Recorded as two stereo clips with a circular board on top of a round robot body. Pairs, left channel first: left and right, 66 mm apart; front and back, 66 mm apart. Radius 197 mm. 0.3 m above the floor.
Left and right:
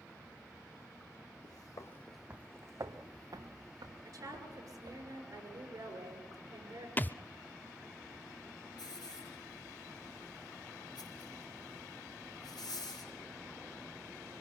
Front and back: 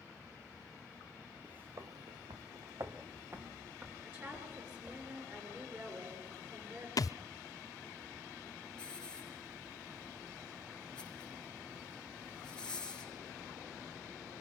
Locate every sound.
1.4 s footsteps: 110° left, 1.2 m; by 5.0 s 115° right, 5 m
4.0 s a woman speaking: 125° right, 7.5 m
7.0 s a thud: 30° left, 0.8 m
8.8 s a hiss: 80° left, 4 m